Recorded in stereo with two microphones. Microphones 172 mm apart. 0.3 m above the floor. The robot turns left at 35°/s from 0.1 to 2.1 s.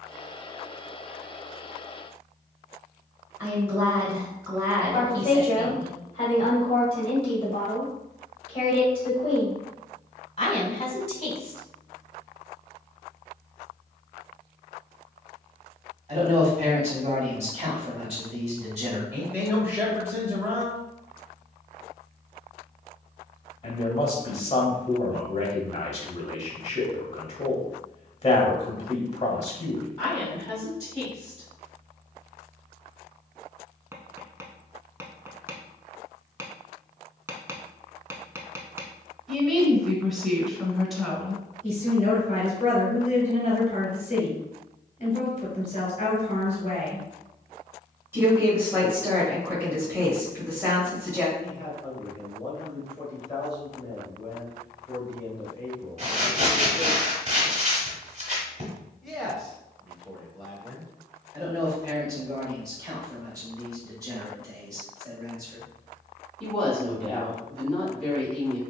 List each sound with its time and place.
3.4 s a woman speaking: 10° right (ahead or behind), 1.6 m
4.9 s a woman speaking: 30° left (ahead or behind), 1.6 m
10.4 s a woman speaking: 35° left (ahead or behind), 1.5 m
16.1 s a man speaking: 40° right (ahead or behind), 1.9 m
19.1 s a man speaking: 15° right (ahead or behind), 0.9 m
23.6 s a man speaking: 35° left (ahead or behind), 1.3 m
30.0 s a woman speaking: 25° left (ahead or behind), 1.4 m
33.9 s tapping: 15° right (ahead or behind), 0.6 m
39.3 s a woman speaking: centre (ahead or behind), 1.1 m
41.6 s a woman speaking: 35° left (ahead or behind), 1.4 m
48.1 s a woman speaking: 15° right (ahead or behind), 1.4 m
51.4 s a man speaking: 25° left (ahead or behind), 1.7 m
56.0 s crumpling: 40° right (ahead or behind), 1.1 m
59.0 s a man speaking: centre (ahead or behind), 1.3 m
61.3 s a man speaking: 20° right (ahead or behind), 1.6 m
66.4 s a woman speaking: 5° left (ahead or behind), 1.9 m